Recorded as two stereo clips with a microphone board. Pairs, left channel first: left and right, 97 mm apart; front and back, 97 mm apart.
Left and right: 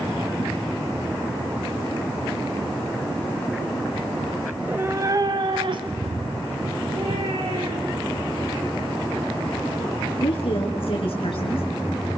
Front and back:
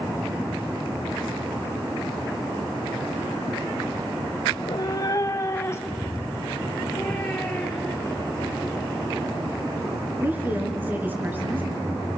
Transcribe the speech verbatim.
We feel the city's persons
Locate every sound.
4.5 s a cat meowing: 5° right, 0.9 m; by 8.1 s 75° right, 4.5 m
10.2 s a woman speaking: 110° left, 5.5 m